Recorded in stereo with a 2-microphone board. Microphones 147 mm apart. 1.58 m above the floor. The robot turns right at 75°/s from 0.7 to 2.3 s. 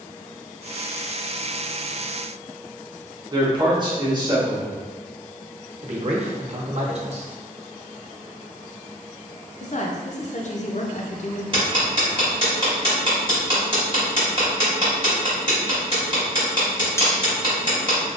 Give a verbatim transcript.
Their parts inseparable. To be brief and come to my business. Besides, this is such easy work I could do with it.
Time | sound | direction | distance
3.3 | a man speaking | 30° right (ahead or behind) | 1.3 m
5.8 | a man speaking | 45° right (ahead or behind) | 0.9 m
9.6 | a woman speaking | 55° left (ahead or behind) | 0.6 m
11.5 | ticking | 35° right (ahead or behind) | 1.7 m
17.0 | cutlery clinking | 15° left (ahead or behind) | 0.6 m